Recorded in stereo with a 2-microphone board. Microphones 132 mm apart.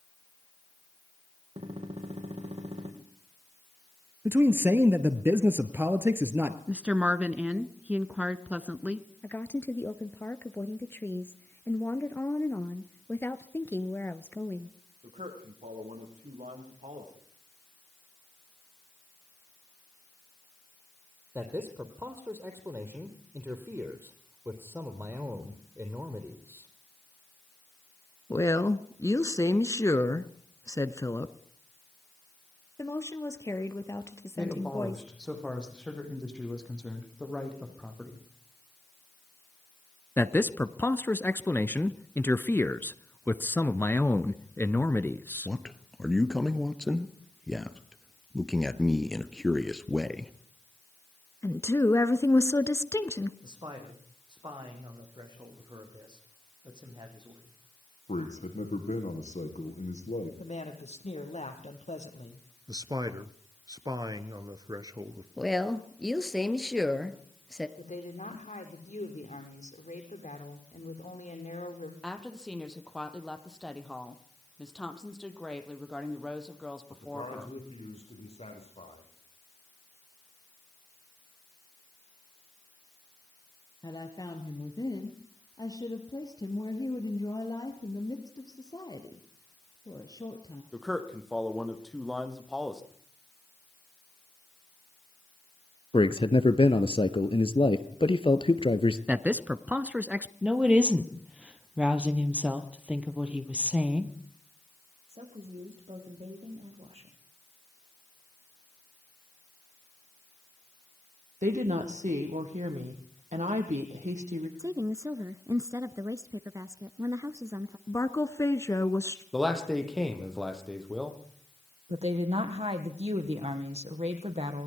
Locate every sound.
1.6 s a gunshot: 60° right (ahead or behind), 5 m
4.2 s a man speaking: 20° right (ahead or behind), 1.7 m
6.7 s a woman speaking: 10° right (ahead or behind), 1.5 m
9.2 s a woman speaking: 15° left (ahead or behind), 1.7 m
15.0 s a man speaking: 80° right, 9 m
21.4 s a man speaking: 20° right (ahead or behind), 3.5 m
28.3 s a woman speaking: 25° left (ahead or behind), 1.3 m
32.8 s a woman speaking: 25° left (ahead or behind), 2.5 m
34.4 s a man speaking: 5° left (ahead or behind), 6 m
40.2 s a man speaking: 15° left (ahead or behind), 1.2 m
45.5 s a man speaking: 5° left (ahead or behind), 2.0 m
51.4 s a woman speaking: 25° left (ahead or behind), 1.4 m
53.4 s a man speaking: 40° right (ahead or behind), 8 m
58.1 s a man speaking: 75° left (ahead or behind), 7 m
60.4 s a man speaking: 65° left (ahead or behind), 5 m
62.7 s a man speaking: 35° right (ahead or behind), 1.9 m
65.4 s a woman speaking: centre (ahead or behind), 2.5 m
67.8 s a woman speaking: 75° left (ahead or behind), 6.5 m
72.0 s a woman speaking: 5° left (ahead or behind), 3.5 m
76.9 s a man speaking: 55° left (ahead or behind), 9.5 m
83.8 s a woman speaking: 35° left (ahead or behind), 3 m
90.7 s a man speaking: centre (ahead or behind), 4 m
95.9 s a man speaking: 45° left (ahead or behind), 1.9 m
99.1 s a man speaking: 10° right (ahead or behind), 1.2 m
100.4 s a woman speaking: 10° right (ahead or behind), 2.5 m
105.1 s a woman speaking: 55° right (ahead or behind), 7.5 m
111.4 s a woman speaking: 75° right (ahead or behind), 5 m
114.6 s a woman speaking: 25° right (ahead or behind), 1.2 m
117.9 s a woman speaking: 25° left (ahead or behind), 1.1 m
119.3 s a man speaking: centre (ahead or behind), 5 m
121.9 s a woman speaking: 55° right (ahead or behind), 4 m